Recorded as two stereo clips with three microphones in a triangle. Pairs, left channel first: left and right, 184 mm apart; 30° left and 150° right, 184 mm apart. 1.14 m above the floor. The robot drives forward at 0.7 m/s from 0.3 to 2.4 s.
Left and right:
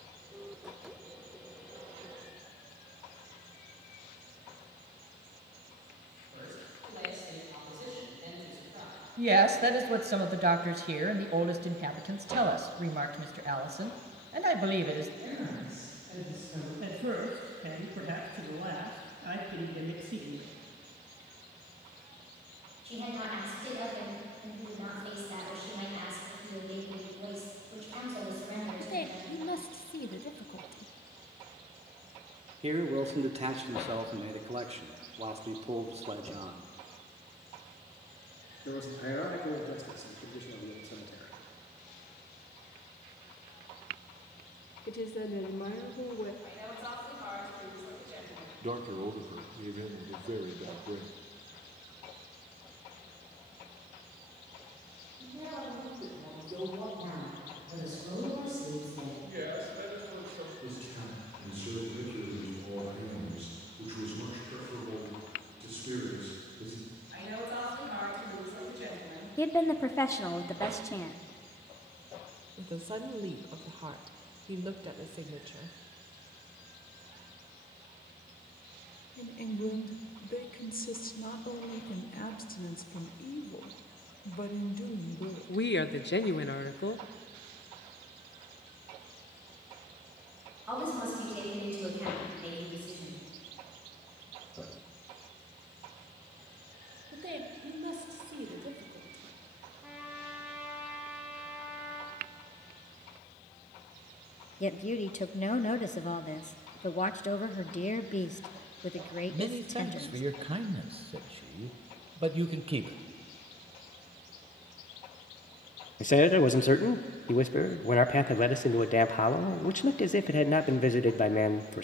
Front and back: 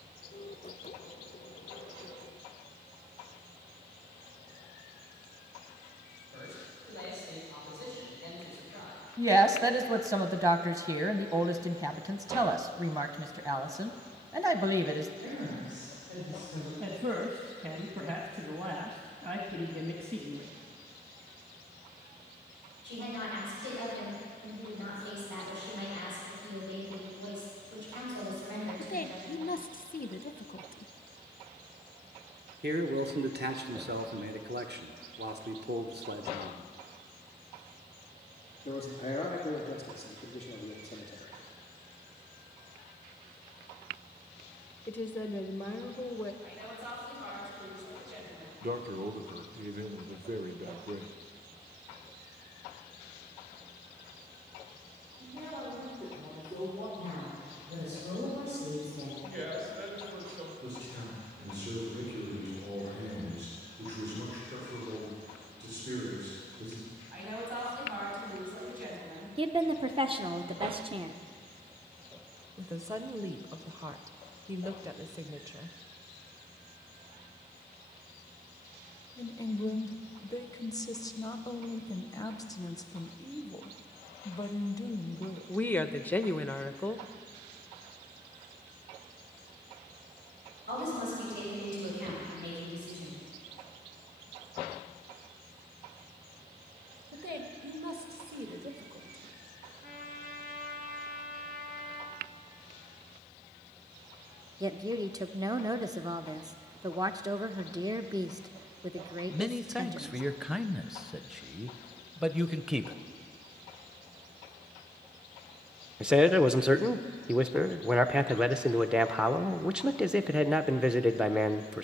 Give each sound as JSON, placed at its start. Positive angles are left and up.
{"t": 6.3, "sound": "a man speaking", "azimuth_deg": -135, "distance_m": 6.0}
{"t": 9.2, "sound": "a woman speaking", "azimuth_deg": -80, "distance_m": 0.8}
{"t": 15.2, "sound": "a woman speaking", "azimuth_deg": -145, "distance_m": 5.0}
{"t": 16.8, "sound": "a man speaking", "azimuth_deg": -90, "distance_m": 1.3}
{"t": 22.8, "sound": "a woman speaking", "azimuth_deg": -145, "distance_m": 7.0}
{"t": 28.8, "sound": "a woman speaking", "azimuth_deg": 65, "distance_m": 0.6}
{"t": 32.6, "sound": "a man speaking", "azimuth_deg": -140, "distance_m": 1.0}
{"t": 38.6, "sound": "a man speaking", "azimuth_deg": 85, "distance_m": 2.5}
{"t": 44.9, "sound": "a woman speaking", "azimuth_deg": 105, "distance_m": 0.8}
{"t": 46.4, "sound": "a woman speaking", "azimuth_deg": -165, "distance_m": 6.5}
{"t": 48.6, "sound": "a man speaking", "azimuth_deg": -130, "distance_m": 1.0}
{"t": 55.2, "sound": "a woman speaking", "azimuth_deg": -155, "distance_m": 4.0}
{"t": 57.0, "sound": "a woman speaking", "azimuth_deg": -140, "distance_m": 6.5}
{"t": 59.2, "sound": "a woman speaking", "azimuth_deg": -115, "distance_m": 4.0}
{"t": 60.6, "sound": "a man speaking", "azimuth_deg": -145, "distance_m": 4.5}
{"t": 67.1, "sound": "a woman speaking", "azimuth_deg": -105, "distance_m": 6.0}
{"t": 69.4, "sound": "a woman speaking", "azimuth_deg": 160, "distance_m": 0.7}
{"t": 72.6, "sound": "a woman speaking", "azimuth_deg": -100, "distance_m": 0.6}
{"t": 79.2, "sound": "a woman speaking", "azimuth_deg": 95, "distance_m": 0.8}
{"t": 85.5, "sound": "a woman speaking", "azimuth_deg": 110, "distance_m": 0.6}
{"t": 90.7, "sound": "a woman speaking", "azimuth_deg": -170, "distance_m": 7.0}
{"t": 97.1, "sound": "a woman speaking", "azimuth_deg": -115, "distance_m": 1.6}
{"t": 99.8, "sound": "a trumpet", "azimuth_deg": -170, "distance_m": 1.9}
{"t": 104.6, "sound": "a woman speaking", "azimuth_deg": 145, "distance_m": 0.5}
{"t": 109.3, "sound": "a man speaking", "azimuth_deg": -65, "distance_m": 0.5}
{"t": 116.0, "sound": "a man speaking", "azimuth_deg": 125, "distance_m": 0.5}